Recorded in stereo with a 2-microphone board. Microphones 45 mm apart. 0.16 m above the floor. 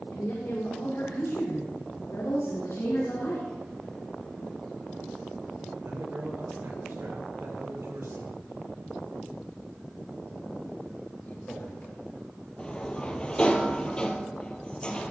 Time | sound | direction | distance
0.1 | a woman speaking | 70° left (ahead or behind) | 7 m
5.8 | a man speaking | 70° right (ahead or behind) | 5 m
11.2 | a man speaking | 40° left (ahead or behind) | 3 m
12.6 | a sliding door | 20° left (ahead or behind) | 1.3 m